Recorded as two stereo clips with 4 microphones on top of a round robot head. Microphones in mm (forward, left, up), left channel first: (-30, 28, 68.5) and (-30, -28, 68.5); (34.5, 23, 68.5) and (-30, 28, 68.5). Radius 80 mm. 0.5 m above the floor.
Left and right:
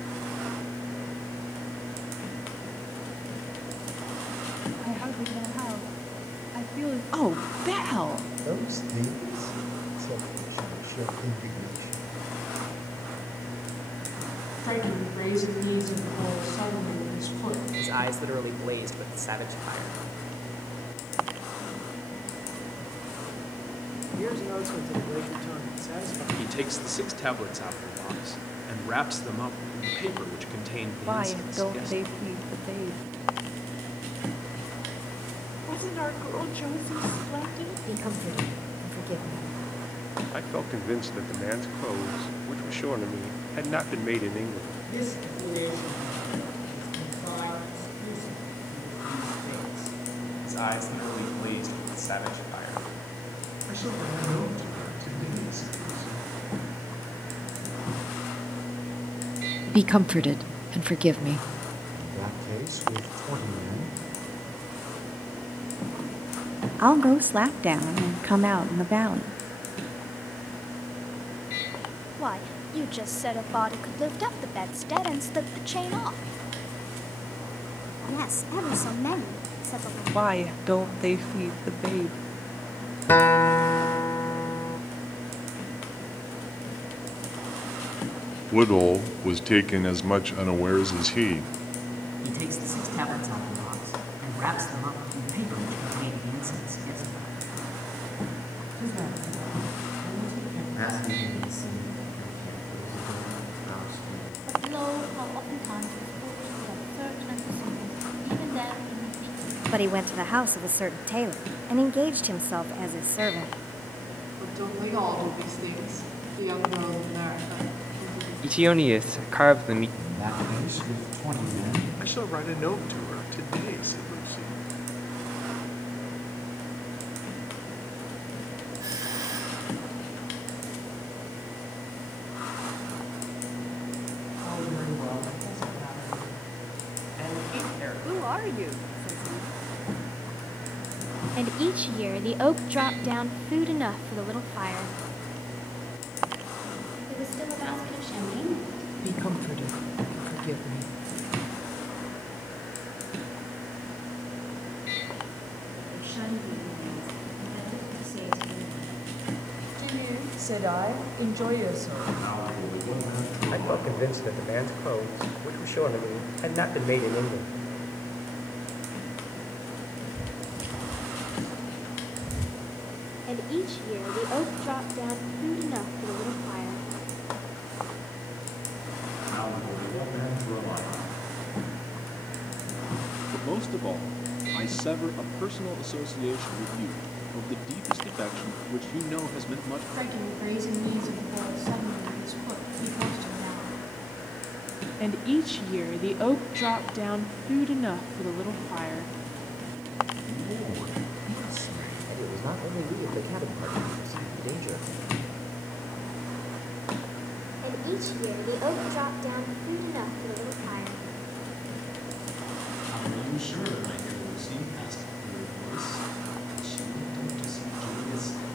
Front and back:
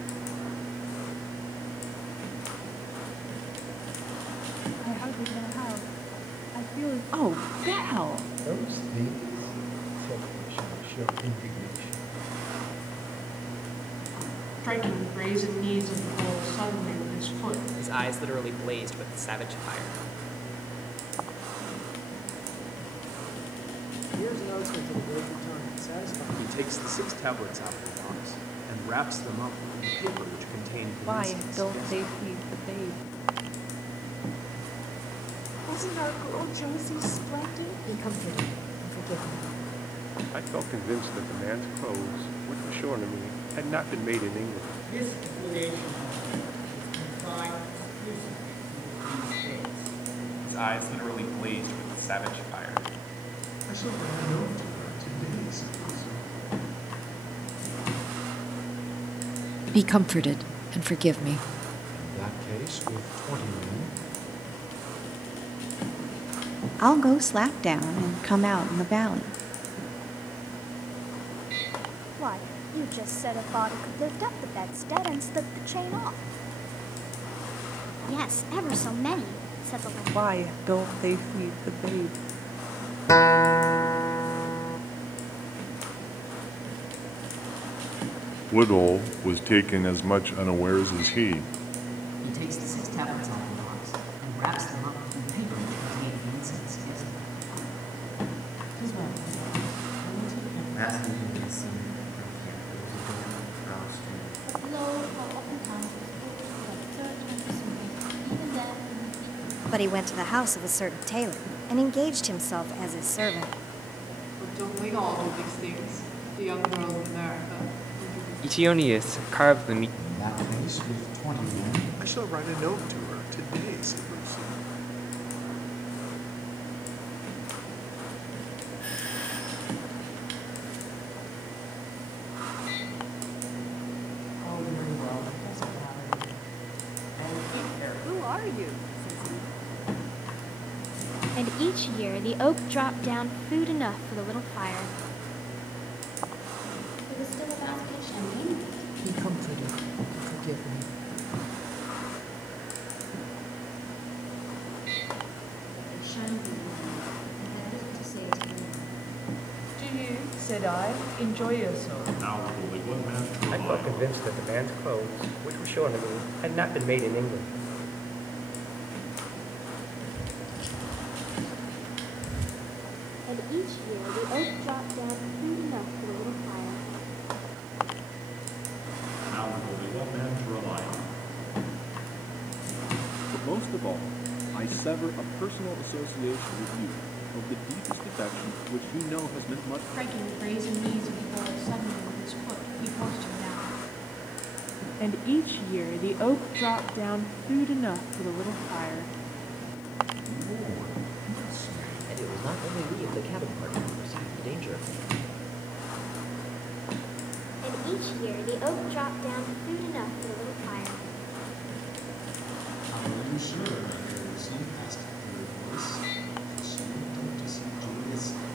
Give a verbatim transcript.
I hardly know how. I feel... Oh, Belle! Those things show indignation. Striking the brazen knees of the bull suddenly with his foot. His eyes literally blazed with savage fire. Here's an oatsman to the great return. Satisfied. He takes the six tablets out of the box and wraps them up in paper which contained the Why don't yes. they feed the babe? Wasn't our girl Josie splendid? He comes here and forgive me. I felt convinced that the man's clothes, which were shown to me, had not been made in England. This affiliation is confined exclusively to the States. His eyes literally blazed with savage fire. I saw what I know to her two days. Be comforted and forgive me. In that case, with twenty men. I'll go slap down and come out in the valley. Why, you just said a body could lift up the bedstead and slip the chain off. Yes, ever so many, said the woman. Why don't they feed the babe? Woodall was taken as much unawares as he. He takes the six tablets out of the box and wraps them up in paper which contained the incense. Yes. Who's that? Asking him to see. A blow will oftentimes for a third and something, even then. But he went to the house of a certain tailor and engaged himself as his servant. But don't we all do these things? The young girl of America. Eteonius carved the meat. That place with twenty men. I shall write a note to her today, said Lucy. Oh, very well. It doesn't matter. And each year. Who are you? And each year the oak dropped down food enough for the little fire. Be comforted and forgive me. Said I, enjoy yourself. I felt convinced that the man's clothes, which were shown to me, had not been made in England. And each year the oak dropped down food enough for the little fire. But most of all, I sever a personal association with you of the deepest affection which you know has meant much. Striking the brazen knees of the boy suddenly with his foot, he forced him down. And each year the oak dropped down food enough for the little fire. Lord, yes. And it was not only we of the cabin party who perceived the danger of it. And each year the oak dropped down food enough for the little fire. How are you sure, my dear Lucy? Asked the voice. She looked up to see Julius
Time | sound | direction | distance
4.8 | a woman speaking | 20° right | 1.3 m
7.1 | a woman speaking | straight behind | 1.1 m
8.4 | a man speaking | 120° right | 3 m
14.6 | a woman speaking | 65° left | 6 m
17.8 | a man speaking | 95° right | 2 m
24.2 | a man speaking | 5° right | 2.5 m
26.4 | a man speaking | 175° right | 1.8 m
31.1 | a woman speaking | 105° right | 1.1 m
35.7 | a woman speaking | 25° left | 1.7 m
37.9 | a woman speaking | 40° right | 2.5 m
40.3 | a man speaking | 170° left | 0.9 m
44.9 | a man speaking | 115° left | 9.5 m
50.4 | a man speaking | 60° left | 3.5 m
53.7 | a man speaking | 40° right | 8.5 m
59.7 | a woman speaking | 105° right | 0.6 m
61.9 | a man speaking | 95° right | 2.5 m
66.8 | a woman speaking | 80° right | 0.8 m
72.2 | a woman speaking | straight behind | 0.8 m
78.1 | a woman speaking | 70° left | 1.0 m
80.1 | a woman speaking | 170° right | 0.8 m
83.1 | a guitar | 35° left | 1.0 m
88.5 | a man speaking | 15° left | 0.8 m
92.2 | a man speaking | 140° right | 6.5 m
98.8 | a woman speaking | 35° right | 4.5 m
100.7 | a man speaking | 45° left | 7 m
104.5 | a woman speaking | 150° right | 4 m
109.7 | a woman speaking | 90° right | 0.7 m
114.4 | a woman speaking | 100° right | 5.5 m
118.4 | a man speaking | 115° right | 0.7 m
120.0 | a man speaking | 40° right | 4.5 m
122.0 | a man speaking | 135° left | 1.8 m
128.8 | a doorbell | 70° right | 5 m
134.4 | a woman speaking | 10° left | 4 m
138.1 | a woman speaking | 135° right | 1.0 m
141.4 | a woman speaking | 55° right | 0.7 m
147.1 | a woman speaking | 5° right | 4 m
149.0 | a woman speaking | 145° left | 2 m
155.9 | a woman speaking | 35° right | 6 m
159.8 | a woman speaking | 80° right | 3 m
162.2 | a man speaking | 90° left | 6.5 m
163.5 | a man speaking | 120° left | 2.5 m
170.1 | footsteps | 5° right | 0.9 m
173.3 | a woman speaking | 175° left | 1.4 m
179.3 | a man speaking | 110° left | 8 m
183.3 | a man speaking | 15° left | 0.8 m
189.9 | a woman speaking | 85° right | 5 m
195.0 | a woman speaking | 5° left | 0.9 m
200.3 | a man speaking | 130° right | 4.5 m
202.1 | a man speaking | 105° right | 1.8 m
207.6 | a woman speaking | 70° right | 2.5 m
212.9 | a man speaking | 5° left | 4.5 m